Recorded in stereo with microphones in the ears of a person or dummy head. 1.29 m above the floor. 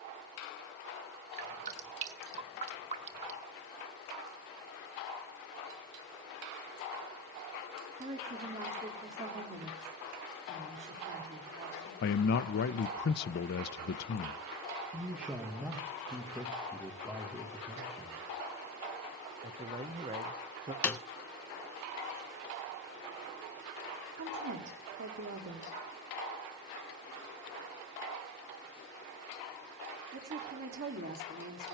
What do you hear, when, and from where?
1.4 s dripping: 35° right (ahead or behind), 1.2 m
8.0 s a woman speaking: 30° right (ahead or behind), 2.5 m
12.0 s a man speaking: 50° left (ahead or behind), 0.6 m
14.9 s a man speaking: 5° right (ahead or behind), 1.8 m
19.4 s a man speaking: 25° right (ahead or behind), 0.8 m
20.8 s a snare drum: 15° left (ahead or behind), 0.6 m
24.2 s a woman speaking: 60° right (ahead or behind), 4 m
30.1 s a woman speaking: 45° right (ahead or behind), 2.5 m